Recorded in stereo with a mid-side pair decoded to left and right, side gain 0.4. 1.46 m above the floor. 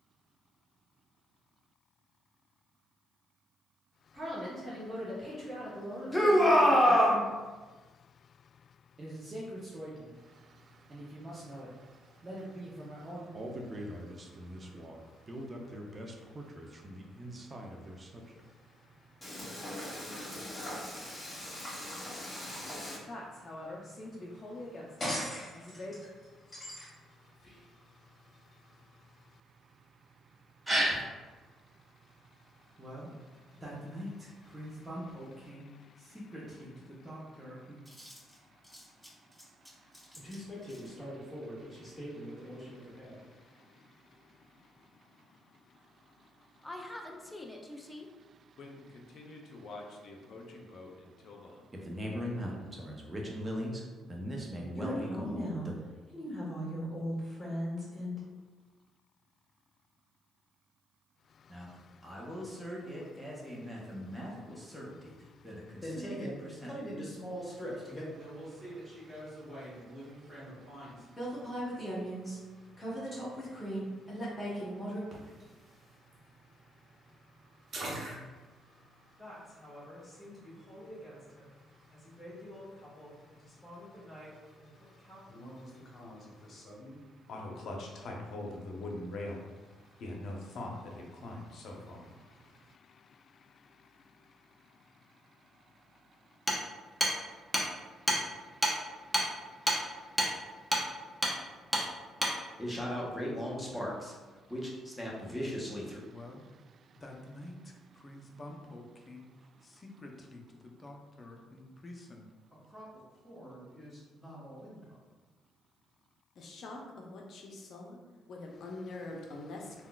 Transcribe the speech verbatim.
Parliament, having voted a patriotic law... It is a sacred story to me, and if you must know it, let it be from our own... All the great artists in this walk build up their best portraits from the inside of their subject. Facts, however, seem to be wholly against them, as they... Well, that night, Prince Bumpo came secretly to the doctor. The two spectators started forward, but she stayed with the motion of her head. I haven't seen it, you see. Quinn continued to watch the approaching boat until dawn. If the neighboring mountains are as rich in lilies, then this may well be called now. The... And you have all your old friends and... Now, I will assert it as a mathematical certainty that a then take it, cut it into small strips to get... And we'll see that she goes away and living forever pines. Fill the pie with the onions, cover the top with cream, and let bake in moderate... Facts, however, seem to be wholly against him, as he bade the old couple despondent good night and took count. What was the cause of this sudden? Otto clutched tight hold of the wooden rail. He had no thought that he had climbed so far. It shot out great long sparks, which snapped viciously through. Well, that night, Prince Bumpo came secretly to the doctor in prison. A crop of corn is not all income. The shock of what she saw would have unnerved a less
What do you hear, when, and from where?
4.1 s a woman speaking: 10° right, 1.0 m
6.1 s a shout: 10° left, 1.0 m
9.0 s a man speaking: 35° right, 0.6 m
13.3 s a man speaking: 30° right, 0.5 m
19.2 s frying: 30° left, 1.7 m
23.1 s a woman speaking: 35° left, 0.5 m
25.0 s breaking glass: 25° left, 1.8 m
27.3 s whispering: 25° left, 1.0 m
30.7 s a gasp: 15° right, 1.1 m
32.8 s a man speaking: 10° right, 0.7 m
37.9 s chewing: straight ahead, 1.9 m
40.1 s a man speaking: 10° left, 1.7 m
46.6 s a woman speaking: 10° left, 0.5 m
48.6 s a man speaking: 65° left, 0.5 m
51.7 s a man speaking: 25° right, 0.7 m
54.7 s a woman speaking: 15° left, 1.6 m
61.5 s a man speaking: 5° right, 0.9 m
65.8 s a man speaking: 25° left, 1.5 m
68.2 s a woman speaking: 20° right, 1.4 m
71.2 s a woman speaking: 10° left, 1.0 m
75.1 s a splash: 55° right, 0.8 m
79.2 s a woman speaking: 10° left, 1.7 m
85.3 s a man speaking: 50° left, 0.9 m
87.3 s a man speaking: 70° left, 0.6 m
96.5 s hammering: straight ahead, 0.7 m
102.6 s a man speaking: 5° left, 0.9 m
106.1 s a man speaking: 30° left, 0.6 m
112.5 s a man speaking: 20° right, 1.9 m
116.3 s a woman speaking: 65° left, 0.6 m